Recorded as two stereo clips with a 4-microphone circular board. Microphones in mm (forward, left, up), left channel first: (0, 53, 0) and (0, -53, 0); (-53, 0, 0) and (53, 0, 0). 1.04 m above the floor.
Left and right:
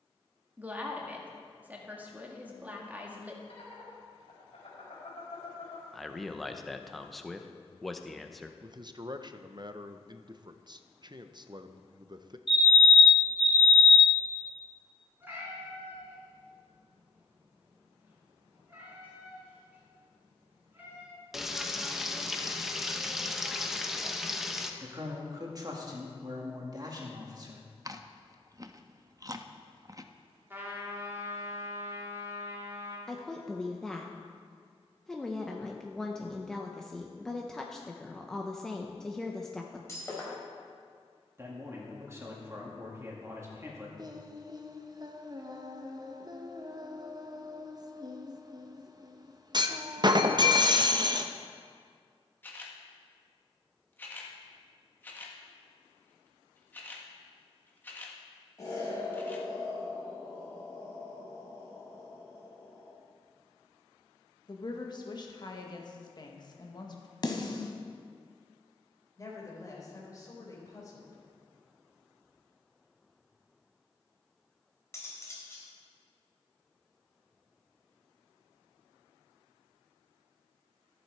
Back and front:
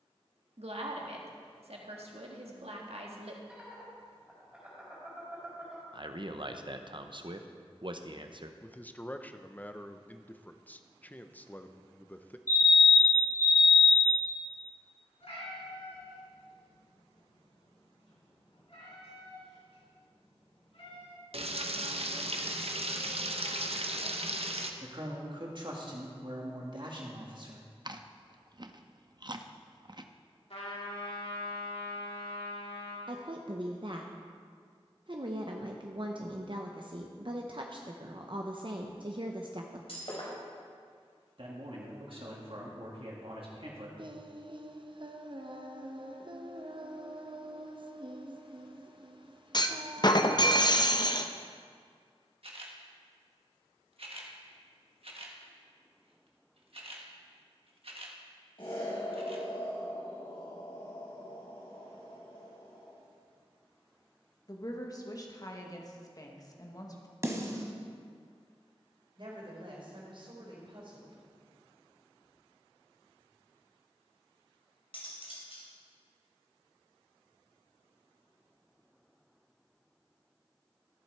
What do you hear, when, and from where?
0.6 s a woman speaking: 15° right, 1.7 m
3.5 s laughter: 80° left, 4 m
5.9 s a man speaking: straight ahead, 0.7 m
8.6 s a man speaking: 110° right, 0.6 m
12.5 s a fire alarm: 120° left, 4.5 m
15.2 s a cat meowing: 160° right, 3 m
21.3 s frying: straight ahead, 0.8 m
24.8 s a man speaking: 40° right, 1.9 m
27.9 s chewing: 35° right, 0.5 m
30.5 s a trumpet: 160° right, 2 m
33.1 s a woman speaking: 5° left, 0.8 m
39.9 s breaking glass: 155° left, 3.5 m
41.4 s a man speaking: 25° right, 1.9 m
44.0 s singing: 40° right, 0.7 m
49.5 s a clunk: 135° right, 0.6 m
52.4 s a camera shutter: 20° left, 1.5 m
58.6 s an explosion: 150° left, 5 m
64.5 s a woman speaking: 130° left, 1.4 m
67.2 s a snare drum: 55° left, 1.4 m
69.2 s a woman speaking: 40° left, 4 m
74.9 s cutlery clinking: 155° left, 2.5 m